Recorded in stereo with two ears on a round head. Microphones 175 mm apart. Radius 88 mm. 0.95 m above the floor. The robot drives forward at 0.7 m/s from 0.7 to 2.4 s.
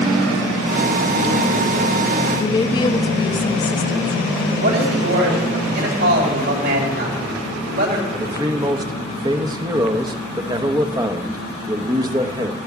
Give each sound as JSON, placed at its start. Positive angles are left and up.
{"t": 2.4, "sound": "a woman speaking", "side_deg": 20, "distance_m": 0.9}
{"t": 4.6, "sound": "a man speaking", "side_deg": -55, "distance_m": 4.0}
{"t": 8.1, "sound": "a man speaking", "side_deg": -20, "distance_m": 0.9}